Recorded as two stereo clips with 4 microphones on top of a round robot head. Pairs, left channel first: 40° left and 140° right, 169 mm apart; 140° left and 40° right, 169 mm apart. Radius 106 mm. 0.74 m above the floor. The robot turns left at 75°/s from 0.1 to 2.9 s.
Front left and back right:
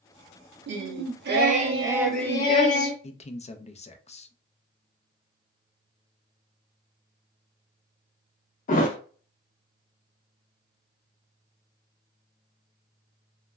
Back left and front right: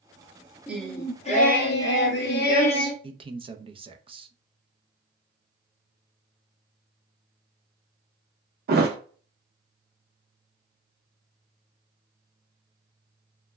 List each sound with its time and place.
0.7 s singing: 120° right, 0.6 m; by 2.9 s 70° left, 0.6 m
3.0 s a man speaking: 5° left, 0.5 m
8.7 s a thud: 5° right, 0.5 m